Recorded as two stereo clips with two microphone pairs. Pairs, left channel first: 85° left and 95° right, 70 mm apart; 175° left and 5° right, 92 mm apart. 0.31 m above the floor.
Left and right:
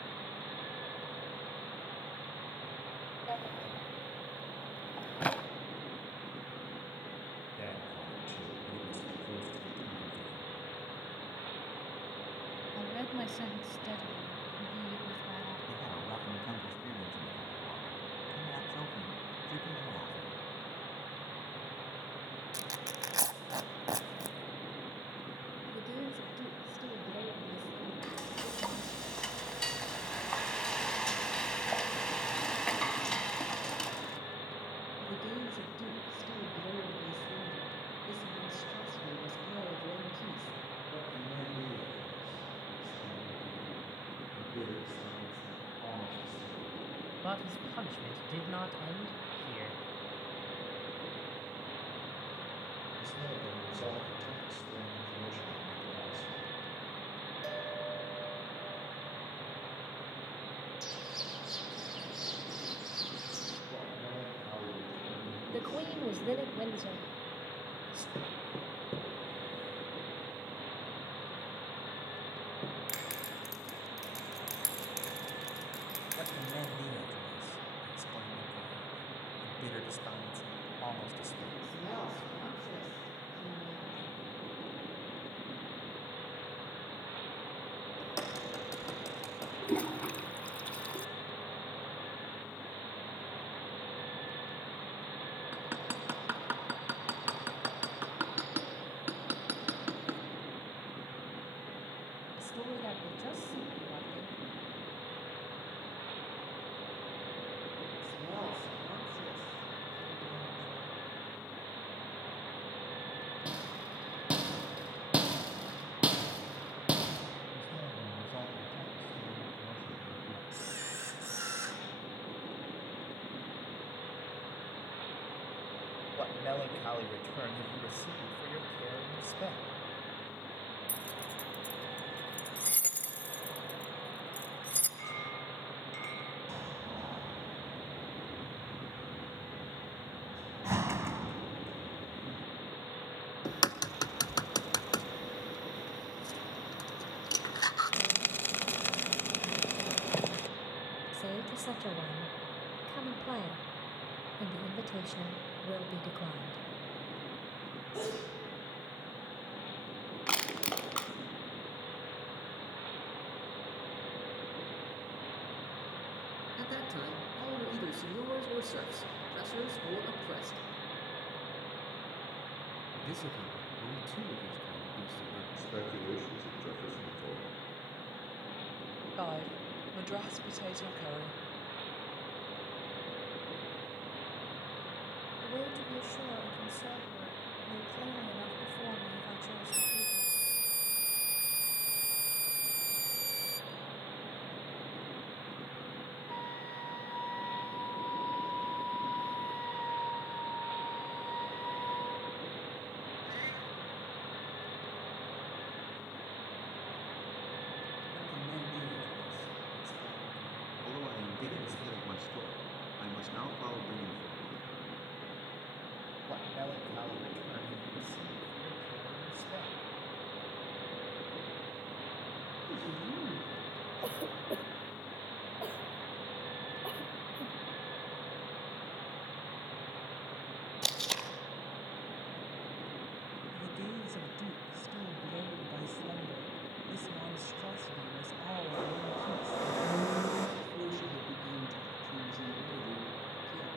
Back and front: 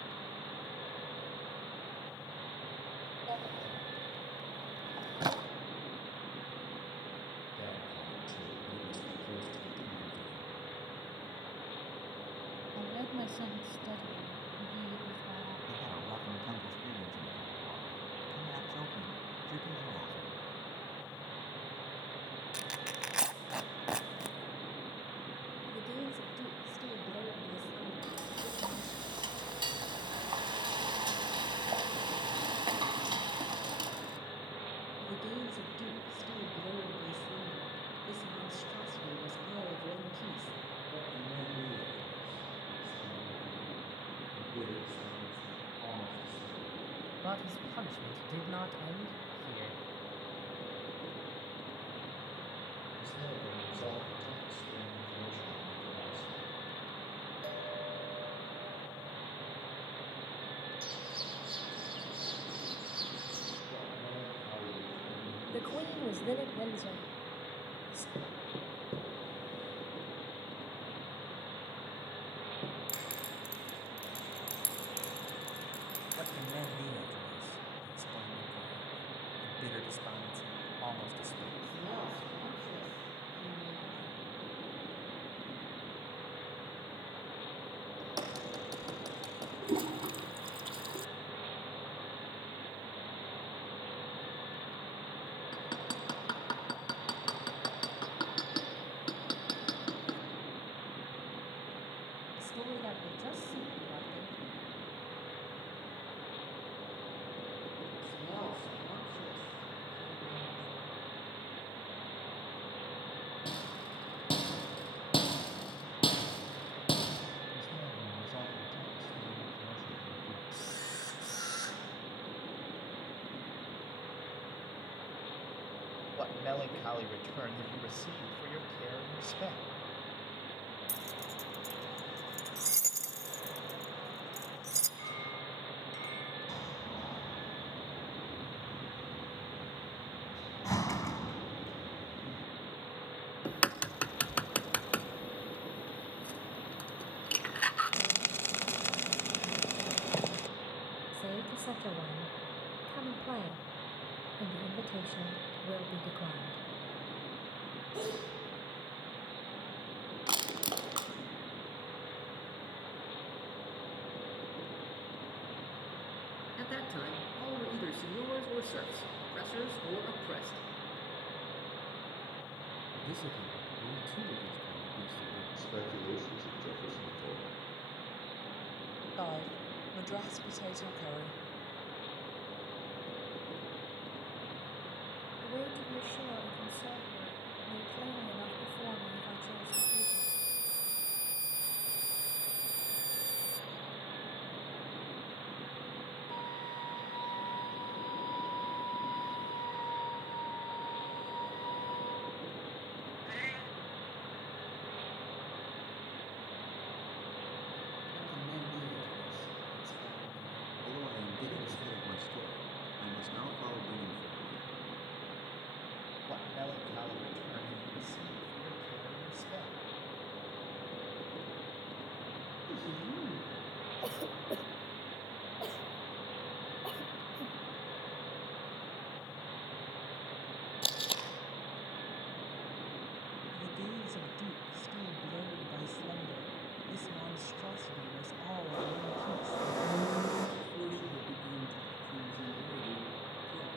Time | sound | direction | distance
3.3 | a drawer | 20° left | 0.9 m
7.6 | a man speaking | 145° left | 6 m
12.8 | a woman speaking | straight ahead | 1.9 m
15.7 | a man speaking | 40° left | 2.5 m
22.5 | tearing paper | 80° right | 0.9 m
25.7 | a woman speaking | 95° right | 4.5 m
28.0 | frying | 10° left | 1.6 m
35.0 | a woman speaking | 90° left | 5 m
40.9 | a man speaking | 75° left | 8.5 m
47.2 | a man speaking | 20° right | 1.2 m
53.0 | a man speaking | 175° left | 8.5 m
57.4 | a bell | 10° right | 4 m
60.8 | a bird | 10° right | 3.5 m
63.7 | a man speaking | 175° left | 9 m
65.5 | a woman speaking | 150° right | 1.6 m
68.2 | knocking | 25° left | 3.5 m
72.9 | a bell | straight behind | 4.5 m
76.2 | a man speaking | 50° left | 1.8 m
81.6 | a woman speaking | 45° left | 7.5 m
88.0 | a crack | 45° left | 5 m
89.6 | a toilet flushing | 15° left | 0.7 m
95.5 | hammering | 155° right | 2.5 m
102.4 | a woman speaking | 50° left | 2 m
108.0 | a woman speaking | 150° right | 8.5 m
113.5 | a rattle | 165° right | 4.5 m
117.5 | a man speaking | 145° left | 2 m
120.5 | a camera shutter | 140° right | 4.5 m
126.2 | a man speaking | 105° left | 1.3 m
130.9 | keys jangling | 35° left | 1.2 m
135.0 | a clink | 130° left | 6 m
136.5 | a door slam | 135° right | 2 m
143.4 | a crack | 100° left | 0.7 m
147.9 | frying | 125° left | 0.6 m
151.1 | a woman speaking | 10° right | 1.3 m
157.9 | a sneeze | 30° left | 7.5 m
160.3 | crushing | 15° left | 1.8 m
166.6 | a man speaking | 105° right | 3.5 m
173.0 | a man speaking | straight ahead | 3 m
175.5 | a man speaking | 135° left | 6.5 m
179.2 | a woman speaking | 165° right | 1.1 m
185.4 | a woman speaking | 120° left | 1.9 m
189.7 | a scream | 175° left | 1.4 m
196.3 | a flute | 155° left | 3 m
203.2 | a cat meowing | 85° right | 0.9 m
208.1 | a man speaking | 130° left | 6.5 m
210.8 | a man speaking | 20° right | 3.5 m
216.3 | a man speaking | 50° right | 2 m
222.7 | a man speaking | 135° right | 4.5 m
224.0 | a cough | 100° right | 1.2 m
230.8 | tape being pulled | 170° left | 1.8 m
233.5 | a woman speaking | 55° right | 1.7 m
238.7 | a blender | 125° left | 5.5 m
240.6 | a woman speaking | 115° right | 5 m